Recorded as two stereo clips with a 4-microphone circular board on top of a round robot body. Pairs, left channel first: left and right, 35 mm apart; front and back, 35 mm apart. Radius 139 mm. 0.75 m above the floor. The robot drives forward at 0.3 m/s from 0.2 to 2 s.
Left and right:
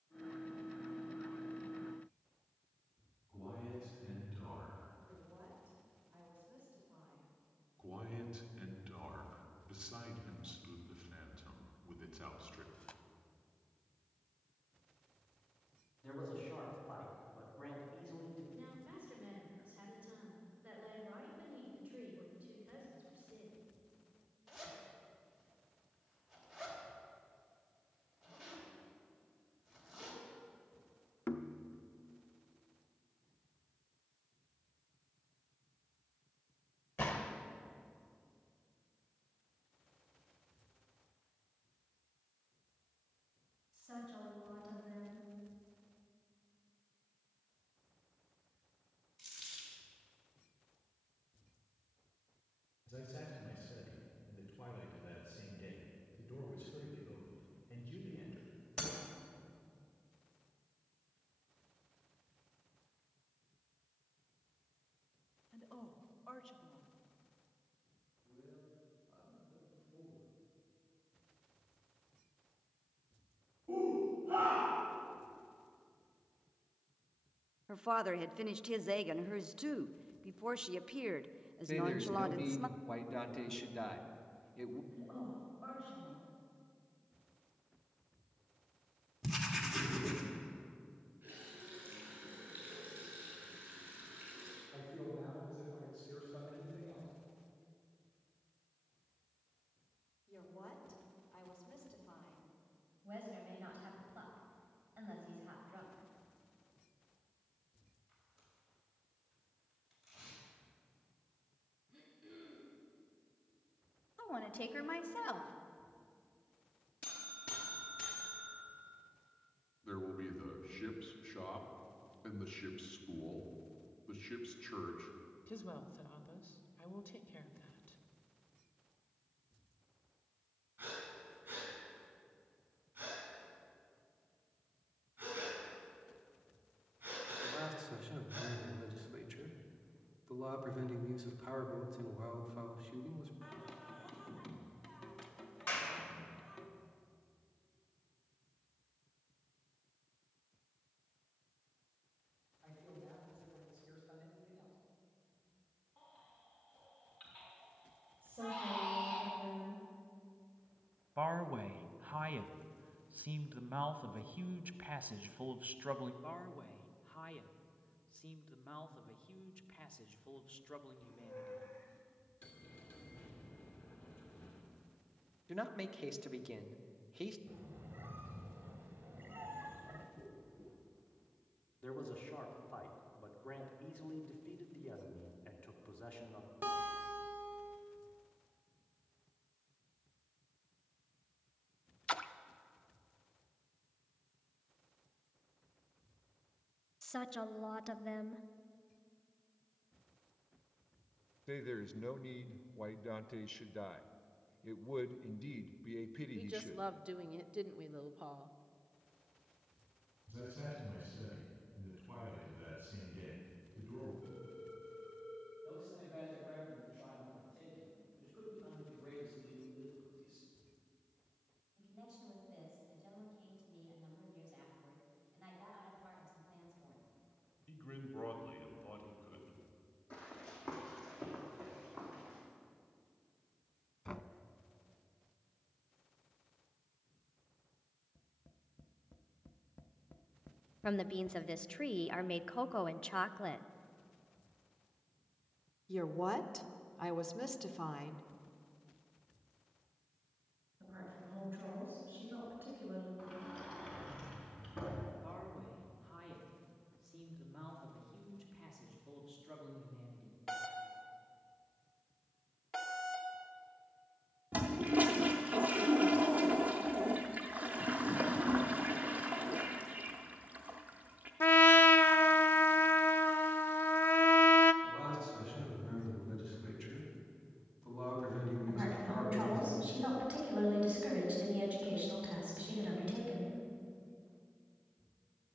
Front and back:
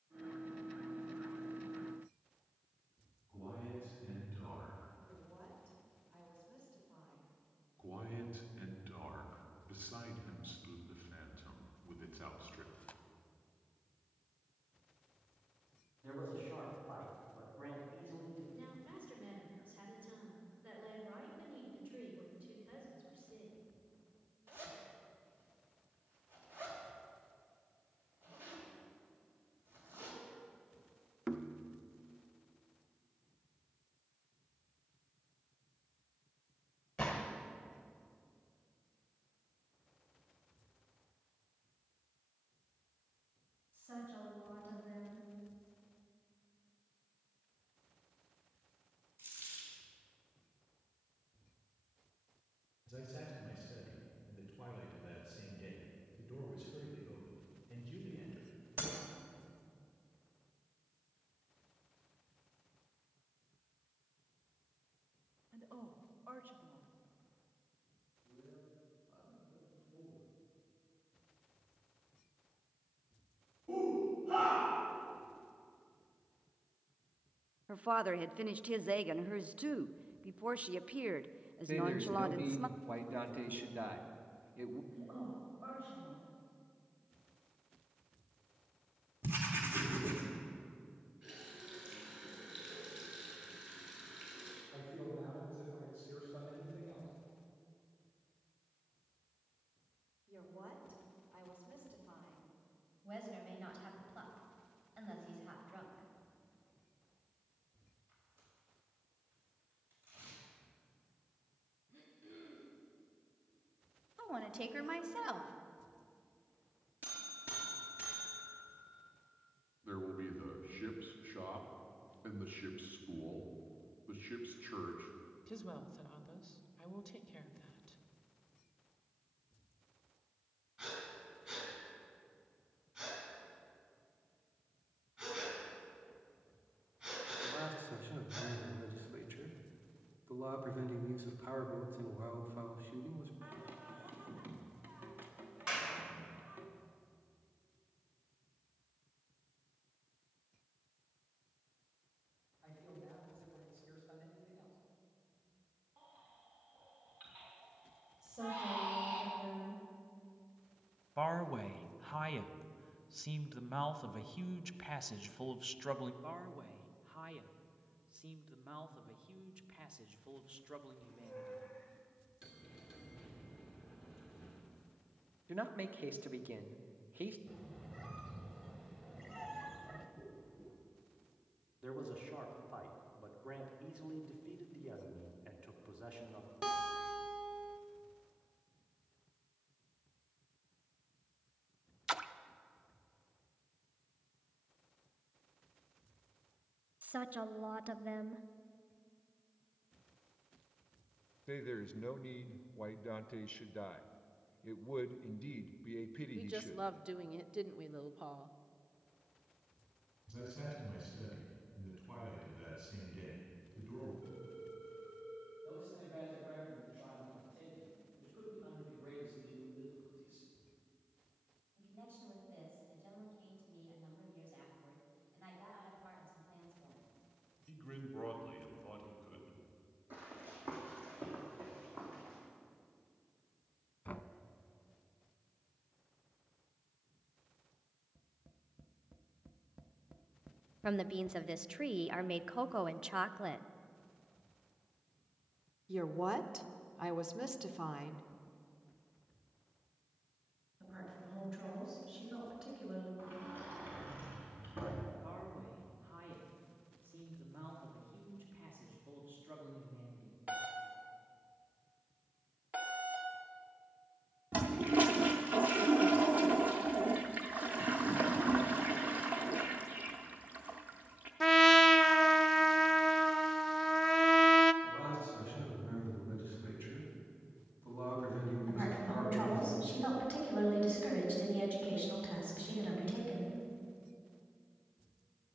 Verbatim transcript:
Quiet and dark. The what? I was mystified. Quiet and dark. Beside him stood the phantom with its outstretched. There was a sharp bite, but Brent easily de- Now, Master Metamorse had a tongue that lay right beneath the tree where the two cousins were sitting. Such a lot of them. As I sat in my study, in the twilight of that same day, the door was hurriedly opened, and Julie entered. And oh, Archibald. Well, I'm done for. Her father had finished his egg and hers too, before she appeared, as Then there's no nonchalant and need smug. why Dante should die. It w- And oh, Archibald. I feel now as if I had scarce done anything else. Your what? I was mystified. Wesner may not have the pluck, unless he's half drunk. I want to take her myself. There will be the ship's shop and the ship's school, the ship's church. 'Tis well, said Athos. I will take care of that. The last session of the England legislature, the law preventing the use of power boats in wildfowl shooting was. I feel now as if I had scarce done anything else. Such a lot of them. Far away, high up, seemed the mouth of a huge passage full of struggling. Far away, high up, seemed the mouth of a huge passage full of struggling humanity. Do not make haste to begin. Haste. There was a sharp fight, but Grant easily defeated the enemy and took possession of. Such a lot of them. Say there is no need why Dante should die. It would, indeed, be a pity he should. We just loved doing it, didn't we, little Paul? As I sat in my study, in the twilight of that same day, the door. Though some advantage of revenue the trial might entail, which could be under the greatest legal difficulties. In connection with this, a gentleman came to me a number of years afterward, and I got out of heart and some plans for him. He grinned broadly and thought he could. From the beans of this tree are made cocoa and chocolate. Your what? I was mystified. Apart from home troubles, she felt particularly. Far away, high up, seemed the mouth of a huge passage full of struggling humanity. Legislature, the law preventing the use Apart of from home troubles, she felt particularly discouraged in the educational task she had undertaken.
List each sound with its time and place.
3.3 s a man speaking: 175° left, 6 m
5.0 s a woman speaking: 145° right, 5.5 m
7.8 s a man speaking: 160° right, 2.5 m
12.7 s tearing paper: 45° left, 0.9 m
16.0 s a man speaking: 150° left, 7 m
18.5 s a woman speaking: 145° right, 4 m
24.5 s a zipper: 175° left, 3.5 m
31.3 s knocking: 105° left, 0.7 m
37.0 s a gunshot: 75° left, 1.1 m
43.7 s a woman speaking: 175° left, 6 m
49.2 s a dropped coin: 175° left, 2 m
52.9 s a man speaking: 110° left, 3 m
58.8 s breaking glass: 160° left, 2.5 m
65.5 s a woman speaking: 165° left, 1.5 m
68.2 s a man speaking: 175° left, 7 m
73.7 s a shout: 120° right, 2.0 m
77.7 s a woman speaking: 150° right, 0.5 m
81.7 s a man speaking: 160° left, 1.4 m
84.9 s a woman speaking: straight behind, 3.5 m
89.2 s writing: 175° left, 1.9 m
91.2 s a running tap: 130° right, 6.5 m
94.7 s a man speaking: 165° left, 3.5 m
100.3 s a woman speaking: 140° left, 3 m
103.0 s a woman speaking: 130° right, 4.5 m
108.1 s tearing paper: 175° left, 5 m
111.9 s throat clearing: straight behind, 4.5 m
114.2 s a woman speaking: 115° left, 1.1 m
117.0 s a buzzer: 140° left, 4.5 m
119.8 s a man speaking: 150° left, 2 m
125.5 s a woman speaking: 75° left, 1.2 m
130.8 s breathing: 120° right, 5.5 m
137.4 s a man speaking: 170° right, 2.0 m
143.4 s singing: 165° left, 1.4 m
145.7 s a clap: 110° left, 3.5 m
152.6 s a man speaking: 160° right, 5.5 m
156.0 s a baby crying: 140° left, 4 m
158.2 s a woman speaking: 110° right, 4.5 m
161.2 s a man speaking: 90° right, 0.9 m
166.2 s a man speaking: 130° left, 1.0 m
171.0 s a squeak: 80° left, 0.9 m
172.4 s a bell: 105° left, 2.5 m
175.5 s a man speaking: 175° right, 1.0 m
177.5 s a squeak: 115° right, 1.1 m
180.2 s a dropped coin: 125° right, 6 m
181.8 s a man speaking: 120° left, 2 m
186.6 s a guitar: 115° right, 0.9 m
192.1 s a splash: 120° left, 0.6 m
197.0 s a woman speaking: 165° left, 0.6 m
201.5 s a man speaking: 35° left, 0.6 m
206.3 s a woman speaking: 130° right, 0.7 m
210.3 s a man speaking: 120° right, 3.5 m
214.2 s a ringtone: 160° left, 5.5 m
215.6 s a man speaking: 160° left, 5 m
221.8 s a woman speaking: 165° right, 5.5 m
227.7 s a man speaking: 85° left, 2.5 m
230.1 s running footsteps: 145° left, 3 m; by 232.4 s 160° right, 4.5 m
234.1 s knocking: 30° left, 0.8 m
238.2 s tapping: 115° left, 0.5 m
240.8 s a woman speaking: 130° left, 0.6 m
245.9 s a woman speaking: 140° left, 0.9 m
250.8 s a woman speaking: 120° right, 6 m
253.2 s a sliding door: 155° left, 4 m
255.2 s a man speaking: straight behind, 2 m
260.5 s a doorbell: 160° left, 1.9 m
264.5 s a toilet flushing: 135° right, 0.5 m
271.4 s a trumpet: 80° left, 0.5 m
274.8 s a man speaking: 170° left, 5.5 m
278.7 s a woman speaking: 155° right, 5.5 m